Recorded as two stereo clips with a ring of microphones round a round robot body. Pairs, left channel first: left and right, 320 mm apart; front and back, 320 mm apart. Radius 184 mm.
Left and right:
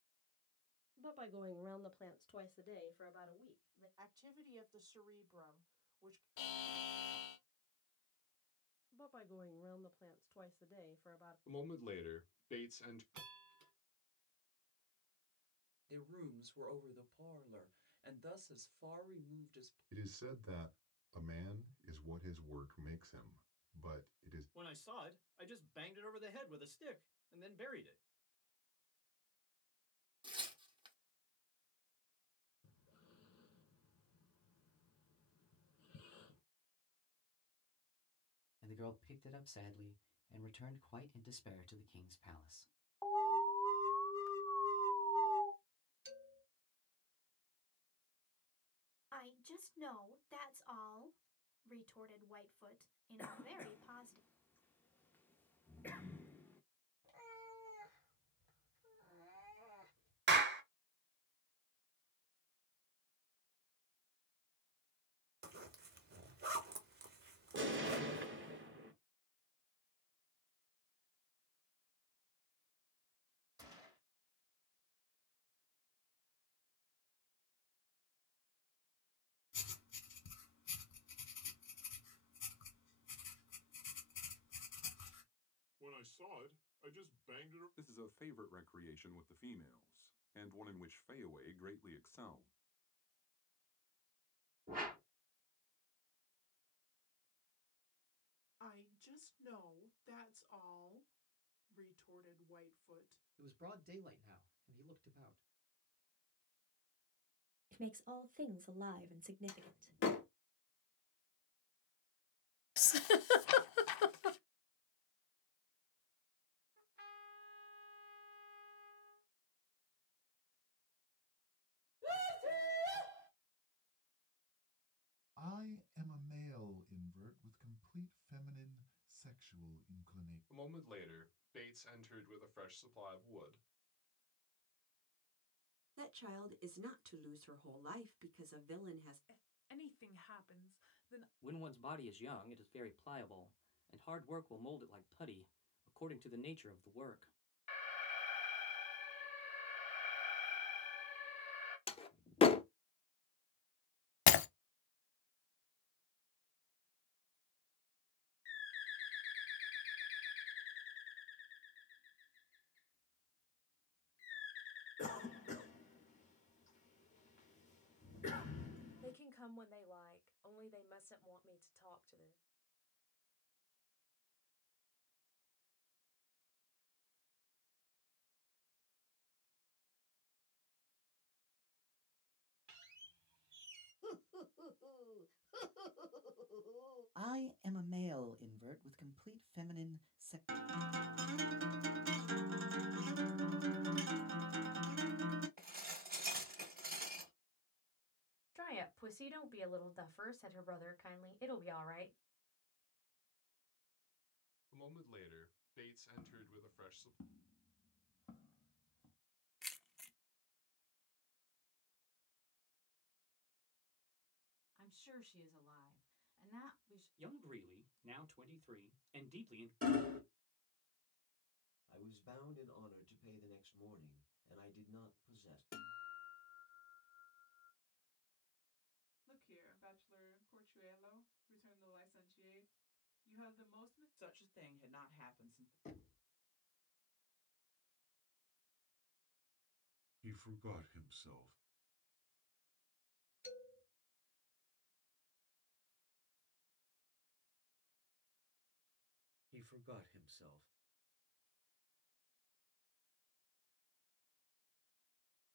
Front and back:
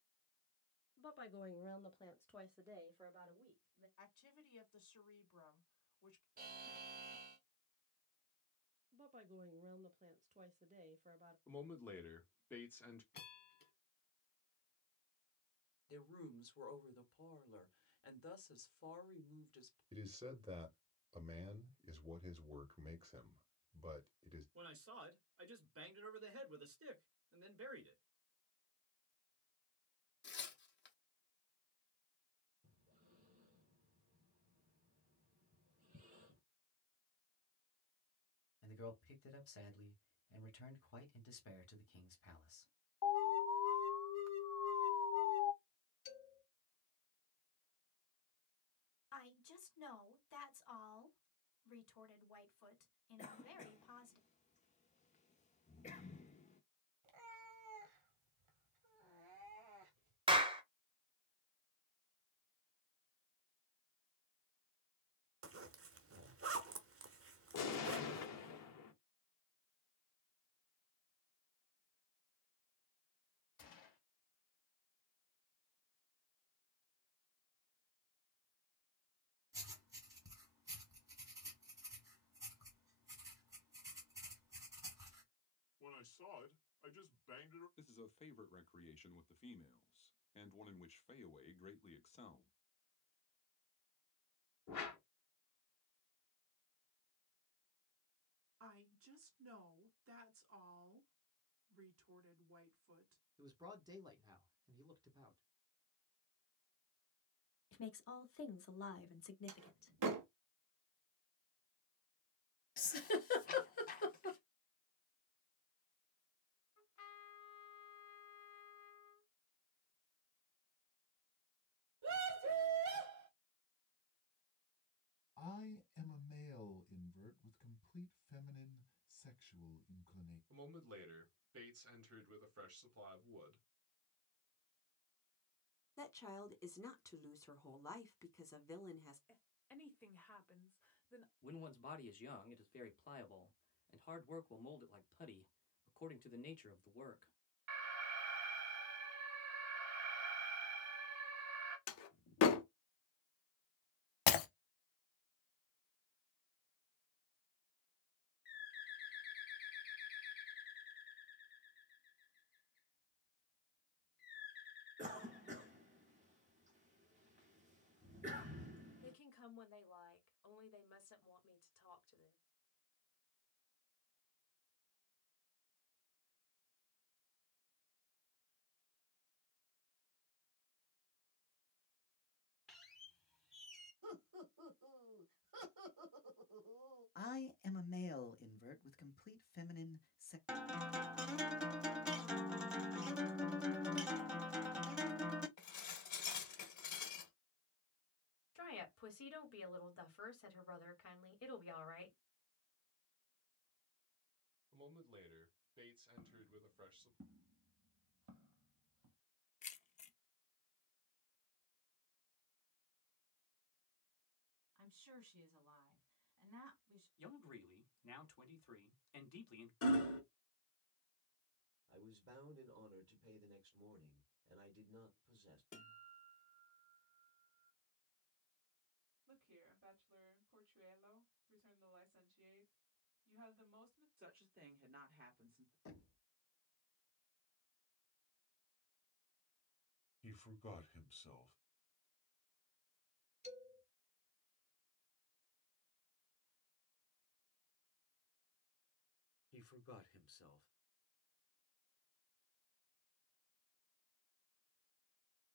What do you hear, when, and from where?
1.0 s a woman speaking: 35° right, 1.3 m; by 3.9 s 125° left, 1.7 m
4.0 s a woman speaking: 15° right, 2 m
6.4 s a buzzer: 115° left, 0.7 m
8.9 s a woman speaking: 160° left, 0.8 m
11.5 s a man speaking: 75° left, 1.0 m
13.1 s a bell: 60° right, 1.4 m
15.9 s a woman speaking: 35° right, 1.8 m
19.9 s a man speaking: 105° right, 1.0 m
24.6 s a man speaking: straight behind, 1.5 m
30.2 s tearing paper: 25° right, 1.7 m
32.6 s breathing: 120° left, 1.6 m
38.6 s a man speaking: 20° left, 1.4 m
43.0 s an alarm: 10° left, 1.3 m
46.0 s a man speaking: 40° right, 1.9 m
49.1 s a woman speaking: 5° left, 1.8 m
53.2 s a cough: 15° left, 0.8 m
57.0 s a cat meowing: 170° right, 1.2 m
60.3 s a clap: 115° right, 1.1 m
65.4 s a zipper: 145° right, 0.9 m
67.5 s an explosion: 35° right, 1.3 m
73.6 s a gunshot: 10° right, 2.0 m
79.5 s writing: 105° left, 1.6 m
85.8 s a man speaking: 20° right, 1.8 m
87.8 s a man speaking: 20° left, 0.8 m
94.7 s a whoosh: 25° right, 2 m
98.6 s a woman speaking: 140° left, 1.4 m
103.4 s a man speaking: 110° right, 1.6 m
107.7 s a woman speaking: 30° right, 1.2 m
109.5 s a door slam: 150° left, 1.1 m
112.8 s a giggle: 70° left, 0.6 m
116.8 s a trumpet: 30° right, 1.4 m
122.0 s a scream: 170° right, 1.4 m
125.4 s a man speaking: 25° right, 2.5 m
130.5 s a man speaking: straight behind, 1.8 m
136.0 s a woman speaking: 75° right, 1.5 m
139.3 s a woman speaking: 80° left, 1.1 m
141.4 s a man speaking: 35° left, 0.9 m
147.7 s an alarm: 155° left, 1.0 m
151.9 s a door slam: 20° left, 0.8 m
154.3 s breaking glass: 35° left, 0.6 m
158.4 s a bird: 50° left, 0.6 m
165.0 s a cough: 135° left, 1.5 m
169.0 s a woman speaking: 10° left, 1.5 m
182.7 s a squeak: 90° right, 1.1 m
184.0 s laughter: 160° left, 1.9 m
187.2 s a man speaking: 30° right, 0.9 m
190.5 s a guitar: 95° right, 1.2 m
195.6 s dishes clattering: 30° right, 2 m
198.6 s a woman speaking: 10° left, 1.6 m
204.7 s a man speaking: 105° left, 1.3 m
206.2 s footsteps: 50° left, 0.6 m; by 209.2 s straight behind, 1.3 m
209.6 s keys jangling: straight ahead, 0.7 m
214.8 s a woman speaking: straight behind, 2.0 m
217.2 s a man speaking: 25° right, 1.5 m
219.8 s hammering: 30° right, 1.8 m
221.9 s a man speaking: 130° left, 1.6 m
225.7 s a guitar: 50° left, 0.8 m
229.3 s a woman speaking: 135° left, 2 m
234.2 s a woman speaking: 135° left, 1.7 m
235.8 s knocking: 30° left, 1.4 m
240.2 s a man speaking: 60° right, 1.5 m
243.4 s a man speaking: 160° right, 1.4 m
249.5 s a man speaking: 40° right, 1.5 m